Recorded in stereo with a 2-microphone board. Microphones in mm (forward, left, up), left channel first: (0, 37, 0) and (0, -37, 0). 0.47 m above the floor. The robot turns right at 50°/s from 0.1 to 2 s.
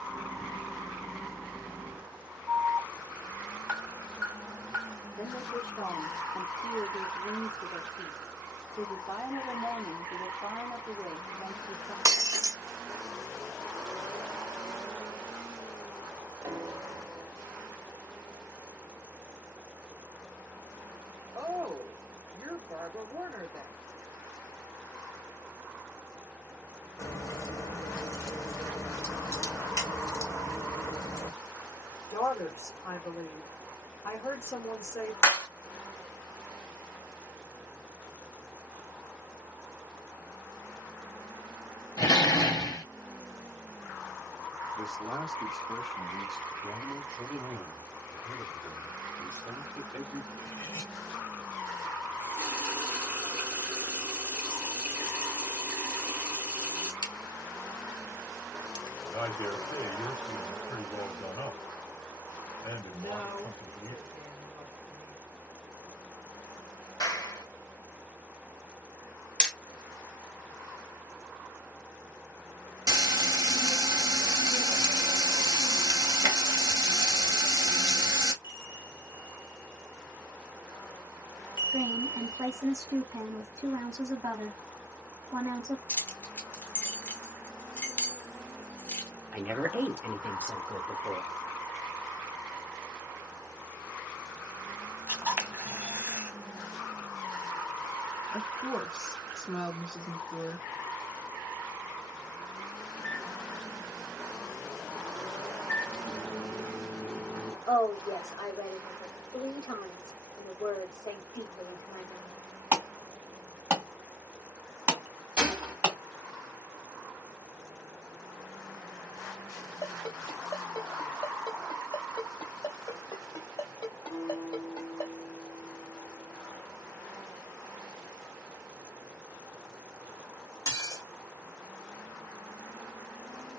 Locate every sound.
2.5 s an alarm: 20° right (ahead or behind), 1.5 m
5.2 s a woman speaking: 30° left (ahead or behind), 0.7 m
12.1 s breaking glass: 50° right (ahead or behind), 0.7 m
16.4 s a piano: 30° right (ahead or behind), 1.3 m
21.3 s a woman speaking: 40° right (ahead or behind), 0.9 m
27.0 s a crack: 50° left (ahead or behind), 1.4 m
32.1 s a woman speaking: 35° left (ahead or behind), 1.6 m
35.2 s a clap: 35° left (ahead or behind), 1.4 m
42.0 s a door slam: 65° left (ahead or behind), 1.4 m
44.7 s a man speaking: 10° left (ahead or behind), 1.0 m
46.6 s a man speaking: 30° right (ahead or behind), 1.1 m
50.3 s cutlery clinking: 35° left (ahead or behind), 0.8 m
52.2 s a running tap: 25° right (ahead or behind), 1.1 m
57.0 s a crack: 80° left, 1.4 m
59.0 s a man speaking: 50° left (ahead or behind), 2 m
62.9 s a woman speaking: 20° left (ahead or behind), 1.5 m
67.0 s a clap: 60° left (ahead or behind), 1.9 m
69.4 s hammering: 10° left (ahead or behind), 0.6 m
72.9 s frying: 50° right (ahead or behind), 0.8 m
78.4 s a chime: 70° left (ahead or behind), 1.3 m
81.7 s a woman speaking: 45° right (ahead or behind), 1.2 m
85.9 s keys jangling: 25° left (ahead or behind), 0.7 m
89.3 s a woman speaking: 25° right (ahead or behind), 0.8 m
95.1 s a camera shutter: 25° right (ahead or behind), 0.6 m
98.3 s a woman speaking: 15° left (ahead or behind), 0.8 m
103.0 s a microwave: 15° left (ahead or behind), 0.6 m
107.7 s a woman speaking: 60° left (ahead or behind), 1.6 m
112.7 s an alarm: 30° right (ahead or behind), 1.6 m
115.4 s a gunshot: 20° right (ahead or behind), 1.4 m
119.8 s a ringtone: 65° left (ahead or behind), 1.7 m
124.1 s a guitar: 45° left (ahead or behind), 2 m
130.7 s dishes clattering: 55° left (ahead or behind), 1.4 m